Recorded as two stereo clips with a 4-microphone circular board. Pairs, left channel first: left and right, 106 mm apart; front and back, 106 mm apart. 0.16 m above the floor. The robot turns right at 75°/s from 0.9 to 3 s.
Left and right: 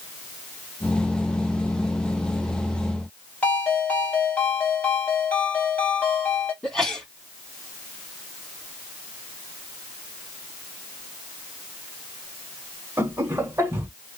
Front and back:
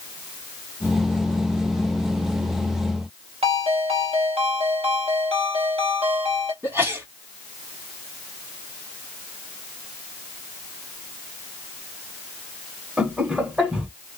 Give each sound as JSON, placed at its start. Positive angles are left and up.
{"t": 3.4, "sound": "a ringtone", "azimuth_deg": 165, "distance_m": 3.0}
{"t": 6.6, "sound": "a sneeze", "azimuth_deg": 165, "distance_m": 1.5}
{"t": 13.0, "sound": "laughter", "azimuth_deg": -115, "distance_m": 1.1}